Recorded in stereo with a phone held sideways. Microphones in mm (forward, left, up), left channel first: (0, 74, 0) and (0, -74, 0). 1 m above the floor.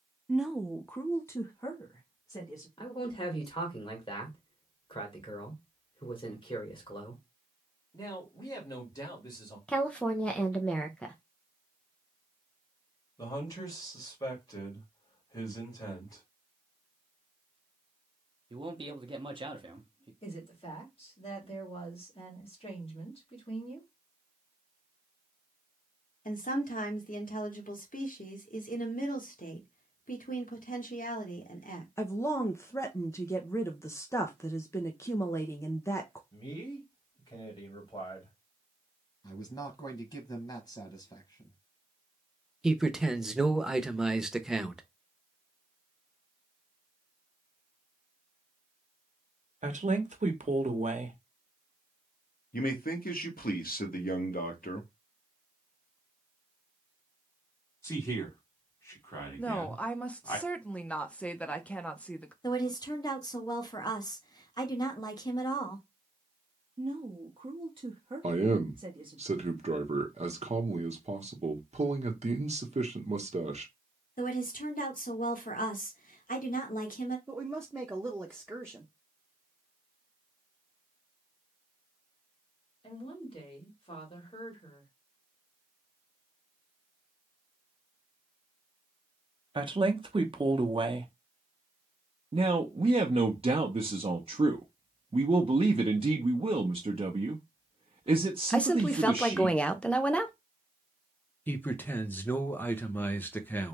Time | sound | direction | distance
0.3 | a woman speaking | 5° right (ahead or behind) | 0.6 m
2.8 | a man speaking | 35° left (ahead or behind) | 2.5 m
7.9 | a man speaking | 25° left (ahead or behind) | 2 m
9.7 | a woman speaking | 5° left (ahead or behind) | 0.6 m
13.2 | a man speaking | 25° left (ahead or behind) | 2 m
18.5 | a man speaking | 35° right (ahead or behind) | 0.9 m
20.2 | a woman speaking | 40° left (ahead or behind) | 2 m
26.2 | a woman speaking | 65° left (ahead or behind) | 1.1 m
32.0 | a woman speaking | 20° left (ahead or behind) | 0.6 m
36.3 | a man speaking | 35° left (ahead or behind) | 2.5 m
39.2 | a man speaking | 25° left (ahead or behind) | 1.0 m
42.6 | a man speaking | 5° right (ahead or behind) | 0.7 m
49.6 | a woman speaking | 55° right (ahead or behind) | 0.9 m
52.5 | a man speaking | 75° left (ahead or behind) | 1.0 m
57.8 | a man speaking | 20° left (ahead or behind) | 2 m
59.4 | a woman speaking | 10° left (ahead or behind) | 0.5 m
62.4 | a woman speaking | 25° left (ahead or behind) | 1.0 m
66.8 | a woman speaking | 35° right (ahead or behind) | 0.8 m
68.2 | a man speaking | 50° right (ahead or behind) | 1.0 m
74.2 | a woman speaking | 65° left (ahead or behind) | 1.4 m
77.3 | a woman speaking | 15° right (ahead or behind) | 0.6 m
82.8 | a woman speaking | 35° left (ahead or behind) | 2.5 m
89.5 | a woman speaking | 35° right (ahead or behind) | 0.8 m
92.3 | a man speaking | 40° right (ahead or behind) | 0.7 m
98.5 | a woman speaking | 10° left (ahead or behind) | 0.6 m
101.5 | a man speaking | 15° left (ahead or behind) | 0.8 m